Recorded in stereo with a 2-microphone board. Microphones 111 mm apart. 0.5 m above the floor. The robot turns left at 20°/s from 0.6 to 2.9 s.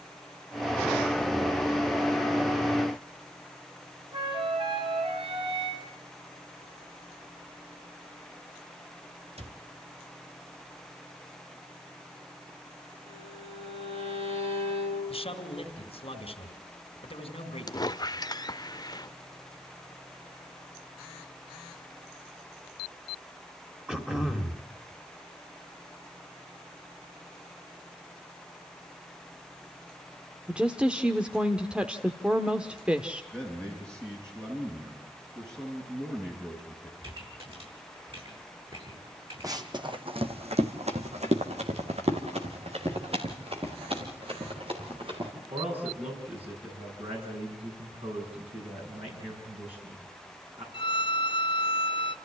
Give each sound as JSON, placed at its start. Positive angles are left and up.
{"t": 4.1, "sound": "a flute", "side_deg": -45, "distance_m": 3.5}
{"t": 9.4, "sound": "a cupboard door", "side_deg": -70, "distance_m": 2.0}
{"t": 13.1, "sound": "a violin", "side_deg": -60, "distance_m": 3.5}
{"t": 15.1, "sound": "a man speaking", "side_deg": 60, "distance_m": 2.5}
{"t": 17.7, "sound": "a squeak", "side_deg": 35, "distance_m": 0.5}
{"t": 23.9, "sound": "throat clearing", "side_deg": -5, "distance_m": 2.0}
{"t": 30.5, "sound": "a woman speaking", "side_deg": -10, "distance_m": 1.1}
{"t": 33.3, "sound": "a man speaking", "side_deg": -25, "distance_m": 5.0}
{"t": 37.0, "sound": "a pop", "side_deg": -55, "distance_m": 8.0}
{"t": 39.4, "sound": "running footsteps", "side_deg": -30, "distance_m": 1.6}
{"t": 45.5, "sound": "a man speaking", "side_deg": -65, "distance_m": 6.0}
{"t": 50.7, "sound": "a violin", "side_deg": 50, "distance_m": 0.7}